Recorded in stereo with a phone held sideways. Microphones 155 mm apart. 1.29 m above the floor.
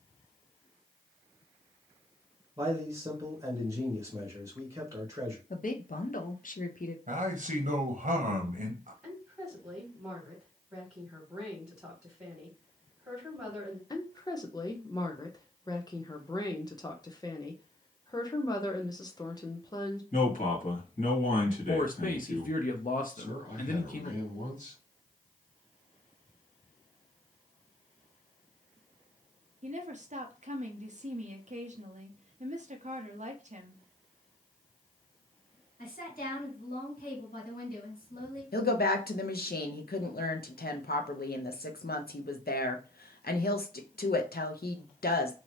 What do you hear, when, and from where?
2.6 s a man speaking: 20° right (ahead or behind), 1.2 m
5.5 s a woman speaking: 60° left (ahead or behind), 0.6 m
7.1 s a man speaking: 55° right (ahead or behind), 0.8 m
9.0 s a woman speaking: 5° right (ahead or behind), 1.7 m
13.9 s a woman speaking: 25° left (ahead or behind), 0.6 m
20.1 s a man speaking: 55° left (ahead or behind), 1.9 m
21.7 s a man speaking: 60° left (ahead or behind), 0.5 m
23.1 s a man speaking: 50° left (ahead or behind), 1.8 m
29.6 s a woman speaking: 50° right (ahead or behind), 0.7 m
35.8 s a woman speaking: 65° left (ahead or behind), 2.0 m
38.5 s a woman speaking: 80° left, 0.6 m